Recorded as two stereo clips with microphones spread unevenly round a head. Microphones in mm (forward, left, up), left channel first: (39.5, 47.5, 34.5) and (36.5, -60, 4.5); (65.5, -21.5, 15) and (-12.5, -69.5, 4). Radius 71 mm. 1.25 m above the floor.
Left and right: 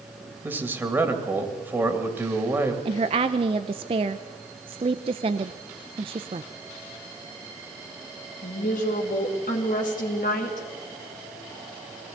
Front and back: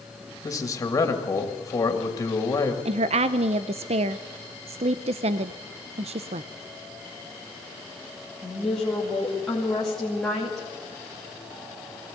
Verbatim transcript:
This is heretical, for it would do away. In her agony of despair, sleep descended, and she slept. A miserable, unresting night.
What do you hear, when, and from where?
0.4 s a man speaking: 25° right, 2.5 m
2.9 s a woman speaking: 145° right, 0.5 m
8.4 s a woman speaking: 120° left, 2.5 m